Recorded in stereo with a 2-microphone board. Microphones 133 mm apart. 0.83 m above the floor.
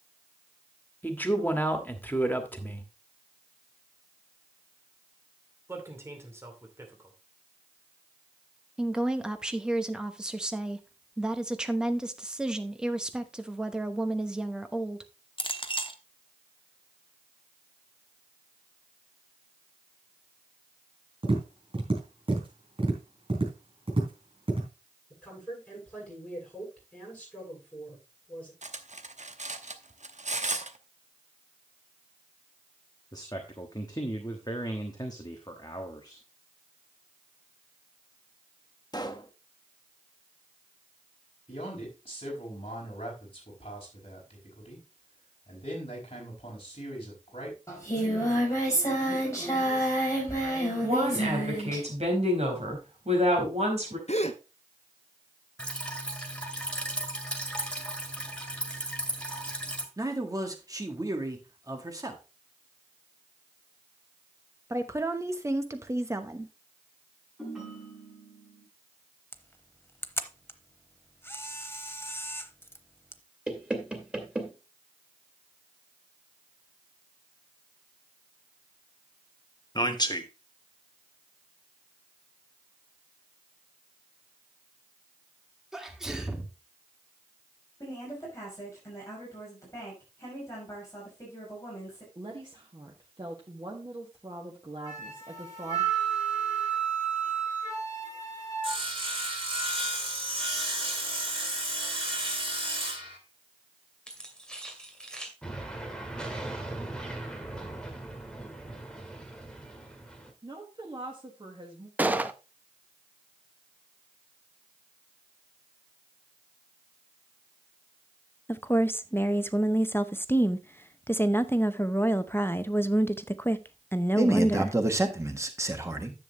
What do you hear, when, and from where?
1.0 s a man speaking: 15° left (ahead or behind), 1.4 m
5.7 s a man speaking: 20° right (ahead or behind), 2.5 m
8.8 s a woman speaking: 5° right (ahead or behind), 0.9 m
15.4 s a clink: 40° left (ahead or behind), 0.9 m
21.2 s tapping: 45° right (ahead or behind), 3.5 m
25.1 s a woman speaking: 10° left (ahead or behind), 8.5 m
28.6 s cutlery clinking: 65° right (ahead or behind), 0.8 m
33.1 s a man speaking: 30° left (ahead or behind), 1.1 m
38.9 s a pop: 30° left (ahead or behind), 0.8 m
41.5 s a man speaking: 45° left (ahead or behind), 5 m
47.7 s singing: 25° left (ahead or behind), 6 m
50.8 s a woman speaking: 55° right (ahead or behind), 4 m
54.1 s a gasp: 55° left (ahead or behind), 0.9 m
55.6 s dripping: 5° left (ahead or behind), 1.7 m
60.0 s a man speaking: 25° right (ahead or behind), 1.7 m
64.7 s a woman speaking: 20° right (ahead or behind), 1.0 m
67.4 s a ringtone: centre (ahead or behind), 6.5 m
69.3 s a camera shutter: 20° left (ahead or behind), 0.7 m
73.5 s knocking: 5° right (ahead or behind), 1.9 m
79.8 s a man speaking: 35° left (ahead or behind), 1.2 m
85.7 s a sneeze: 5° right (ahead or behind), 1.7 m
87.8 s a woman speaking: 25° left (ahead or behind), 5.5 m
92.2 s a woman speaking: 35° right (ahead or behind), 1.5 m
94.8 s a flute: 25° left (ahead or behind), 7.5 m
98.6 s sawing: 40° right (ahead or behind), 2.5 m
104.1 s keys jangling: 5° left (ahead or behind), 2 m
105.4 s an explosion: 5° left (ahead or behind), 1.7 m
110.4 s a woman speaking: 35° right (ahead or behind), 1.4 m
112.0 s a gunshot: 10° right (ahead or behind), 0.6 m
118.5 s a woman speaking: 15° left (ahead or behind), 0.6 m
124.2 s a man speaking: 20° right (ahead or behind), 1.4 m